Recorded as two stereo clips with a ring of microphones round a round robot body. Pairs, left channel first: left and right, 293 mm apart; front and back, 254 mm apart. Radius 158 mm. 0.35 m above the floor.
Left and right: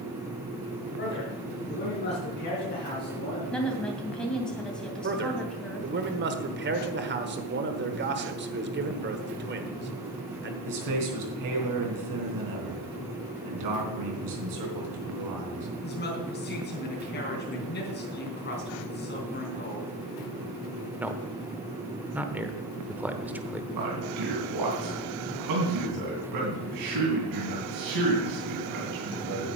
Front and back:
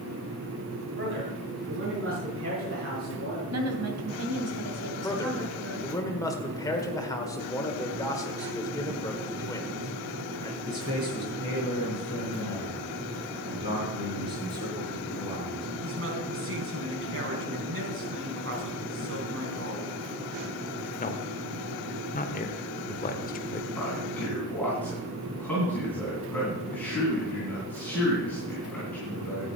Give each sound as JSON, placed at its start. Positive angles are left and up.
{"t": 1.0, "sound": "a man speaking", "azimuth_deg": 140, "distance_m": 2.5}
{"t": 3.5, "sound": "a woman speaking", "azimuth_deg": 175, "distance_m": 2.5}
{"t": 5.0, "sound": "a man speaking", "azimuth_deg": -70, "distance_m": 1.4}
{"t": 10.7, "sound": "a man speaking", "azimuth_deg": -105, "distance_m": 3.5}
{"t": 15.8, "sound": "a woman speaking", "azimuth_deg": 145, "distance_m": 4.0}
{"t": 21.0, "sound": "a man speaking", "azimuth_deg": -10, "distance_m": 1.0}
{"t": 23.7, "sound": "a man speaking", "azimuth_deg": -85, "distance_m": 3.0}